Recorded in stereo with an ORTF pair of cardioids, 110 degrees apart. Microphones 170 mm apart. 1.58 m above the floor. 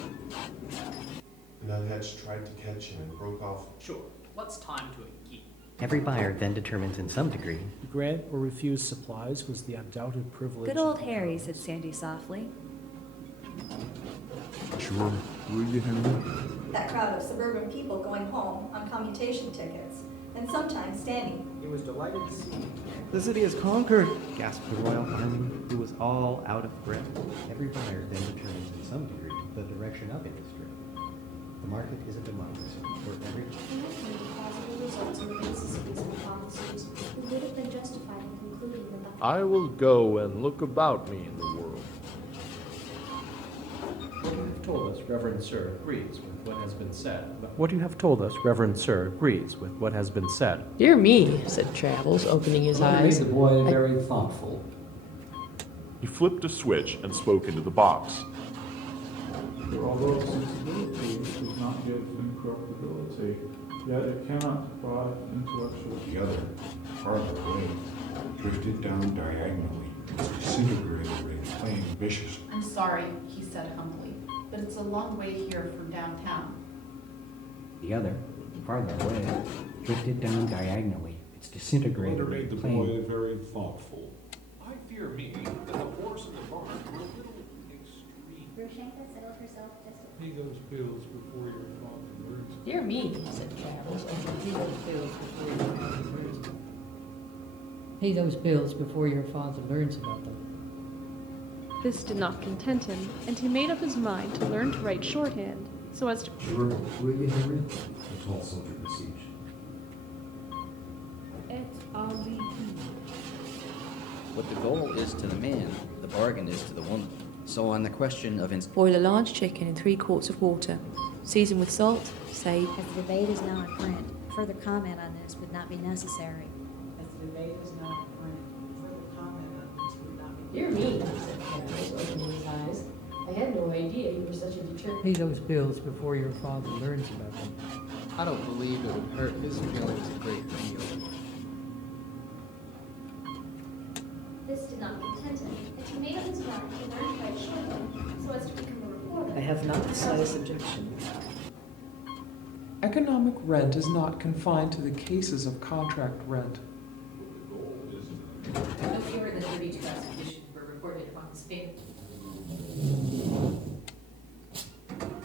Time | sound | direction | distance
1.6 | a man speaking | 40° right | 7 m
3.8 | a man speaking | straight ahead | 2 m
5.8 | a man speaking | 10° left | 0.9 m
7.8 | a man speaking | 10° right | 0.9 m
10.7 | a woman speaking | straight ahead | 1.2 m
14.8 | a man speaking | straight ahead | 0.5 m
16.7 | a woman speaking | 45° right | 6 m
21.6 | a man speaking | 15° right | 4.5 m
23.1 | a man speaking | 45° right | 0.7 m
27.5 | a man speaking | 25° right | 1.1 m
33.5 | a woman speaking | 60° right | 3.5 m
39.2 | a man speaking | 5° left | 0.5 m
44.2 | a man speaking | 65° right | 2.5 m
47.6 | a man speaking | 15° right | 0.6 m
50.8 | a woman speaking | 60° left | 0.6 m
52.7 | a man speaking | 25° right | 3.5 m
56.0 | a man speaking | 10° right | 0.5 m
59.7 | a man speaking | 40° right | 2.5 m
66.1 | a man speaking | 45° right | 3 m
72.5 | a woman speaking | 50° right | 5.5 m
77.8 | a man speaking | 5° left | 1.0 m
82.0 | a man speaking | 40° right | 2 m
84.6 | a man speaking | 45° right | 3 m
88.6 | a woman speaking | 55° right | 2.5 m
90.2 | a man speaking | 45° right | 2.5 m
92.7 | a woman speaking | 35° left | 1.8 m
94.4 | a man speaking | 40° right | 1.8 m
98.0 | a man speaking | 35° right | 1.4 m
101.8 | a woman speaking | 5° right | 0.7 m
106.4 | a man speaking | 5° left | 3 m
111.5 | a woman speaking | 50° right | 0.8 m
114.4 | a man speaking | 55° left | 0.8 m
118.8 | a woman speaking | 55° right | 0.6 m
122.8 | a woman speaking | 55° left | 0.9 m
127.0 | a woman speaking | 55° right | 5 m
130.5 | a woman speaking | 40° right | 5.5 m
135.0 | a man speaking | 15° left | 1.1 m
138.2 | a man speaking | 25° left | 1.0 m
144.5 | a woman speaking | 25° right | 6.5 m
149.3 | a man speaking | 50° right | 1.7 m
152.8 | a woman speaking | 65° left | 1.1 m
157.2 | a man speaking | 65° right | 4 m
158.9 | a woman speaking | 40° right | 4 m
161.8 | tape being pulled | 30° right | 1.1 m